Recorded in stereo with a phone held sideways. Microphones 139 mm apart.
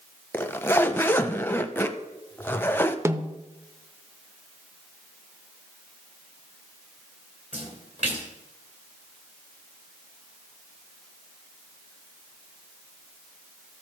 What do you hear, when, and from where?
0.3 s a zipper: 15° left (ahead or behind), 0.6 m
3.0 s a snare drum: 15° right (ahead or behind), 0.6 m
7.5 s a splash: 55° right (ahead or behind), 2.5 m